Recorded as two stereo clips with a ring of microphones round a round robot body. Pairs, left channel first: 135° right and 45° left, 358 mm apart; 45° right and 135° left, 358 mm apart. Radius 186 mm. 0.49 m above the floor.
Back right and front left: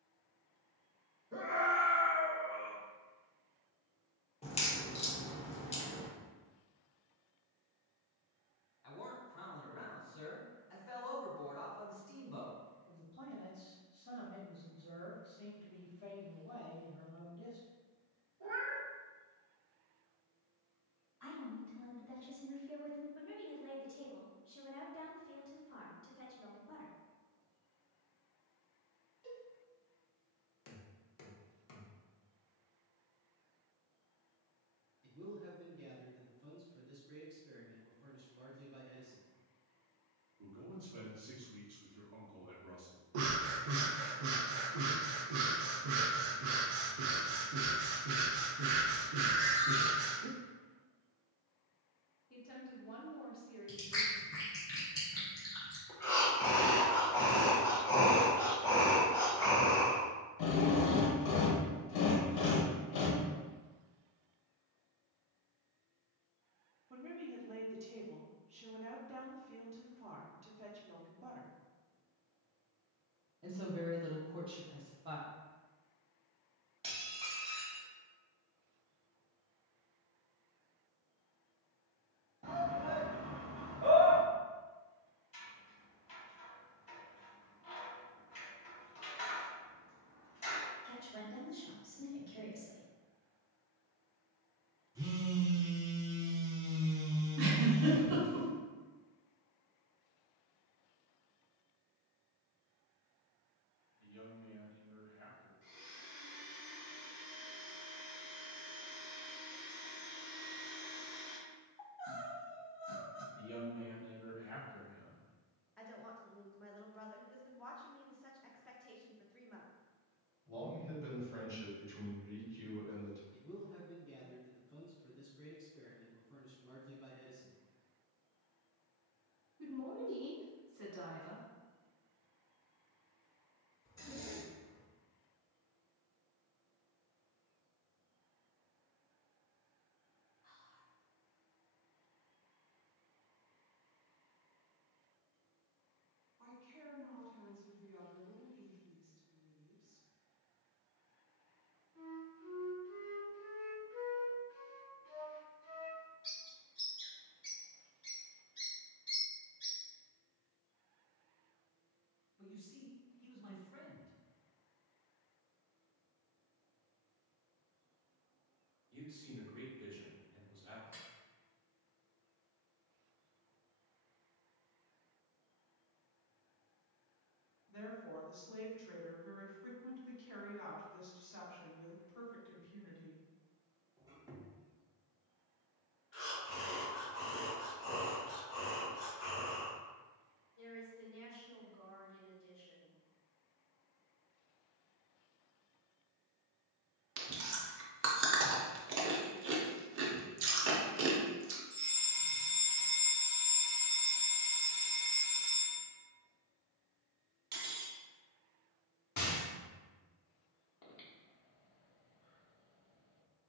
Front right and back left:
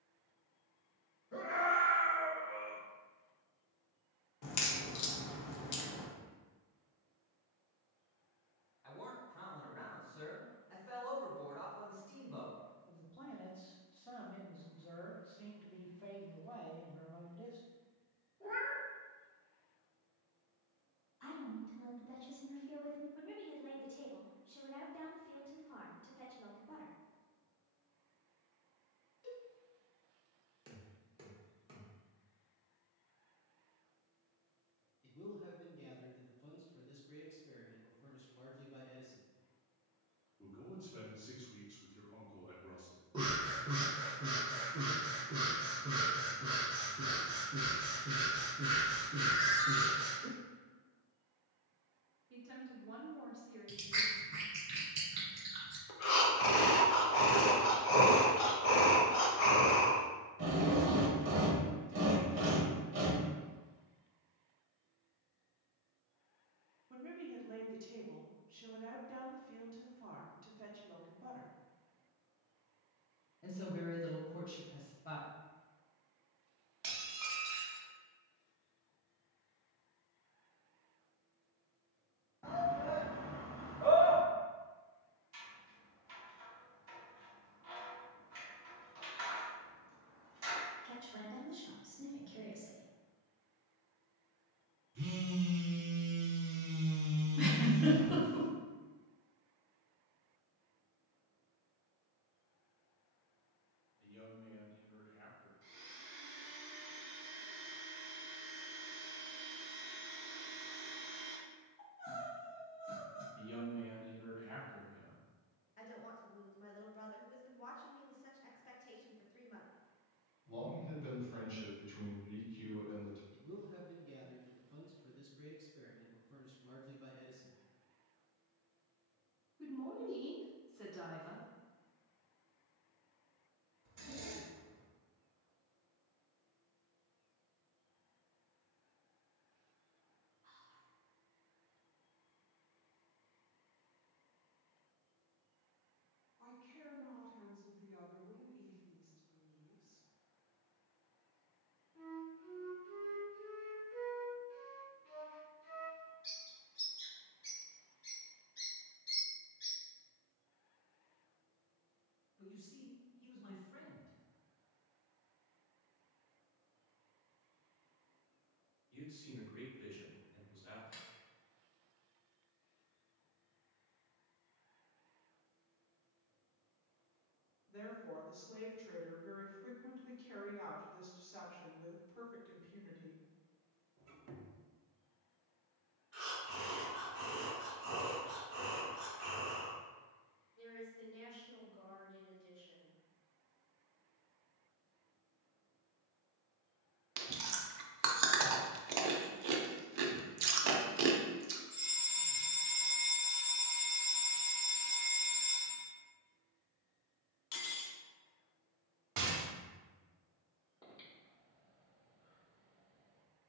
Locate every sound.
1.3 s a scream: 30° right, 1.6 m; by 2.8 s 90° right, 1.4 m
4.4 s a crack: 65° right, 0.7 m
8.8 s a man speaking: 130° right, 1.5 m
12.9 s a man speaking: 125° right, 1.3 m
18.4 s a cat meowing: 30° left, 1.1 m
21.2 s a woman speaking: 35° right, 1.8 m
23.1 s a woman speaking: 125° right, 1.5 m
29.2 s a cowbell: 30° right, 1.2 m
30.7 s knocking: 150° right, 0.7 m
35.0 s a man speaking: 10° left, 0.9 m
40.4 s a man speaking: 35° left, 1.0 m
43.1 s breathing: 60° left, 0.6 m
49.3 s a ringtone: 40° right, 1.5 m
52.3 s a woman speaking: 175° left, 1.2 m
53.7 s chewing: 145° left, 1.6 m
55.9 s breathing: 50° right, 0.6 m
60.4 s a drill: 165° right, 0.9 m
66.9 s a woman speaking: 95° left, 0.8 m
73.4 s a woman speaking: 15° right, 0.8 m
76.8 s dishes clattering: 115° left, 0.7 m
82.4 s a shout: 25° left, 1.0 m
85.3 s scissors: 160° left, 1.6 m
90.8 s a woman speaking: 175° left, 1.2 m
95.0 s a phone buzzing: 115° left, 0.5 m
97.4 s a giggle: 50° left, 1.3 m
104.0 s a man speaking: 105° right, 1.4 m
105.6 s a blender: 155° left, 1.2 m
111.8 s crying: 115° right, 0.6 m
113.3 s a man speaking: 35° right, 1.8 m
115.8 s a woman speaking: 50° right, 0.7 m
120.5 s a man speaking: 40° right, 1.8 m
123.3 s a man speaking: 145° left, 1.7 m
129.6 s a woman speaking: 45° left, 1.7 m
133.8 s a zipper: 145° left, 0.9 m
140.4 s whispering: straight behind, 1.1 m
146.4 s a woman speaking: 10° left, 1.3 m
151.9 s a flute: 115° right, 1.7 m
156.2 s a bird: 65° right, 1.7 m
162.4 s a man speaking: 80° right, 1.5 m
168.9 s a man speaking: 25° right, 1.5 m
170.9 s dripping: 40° right, 1.8 m
177.7 s a woman speaking: 105° right, 1.5 m
184.0 s a squeak: 120° left, 0.5 m
186.1 s breathing: 175° left, 1.6 m
190.6 s a woman speaking: 100° right, 1.2 m
197.2 s chewing: 105° left, 0.5 m
201.7 s a fire alarm: 70° right, 2.0 m
207.5 s cutlery clinking: 10° right, 0.5 m
209.2 s a rattle: 160° left, 0.9 m
210.8 s breathing: 125° right, 1.1 m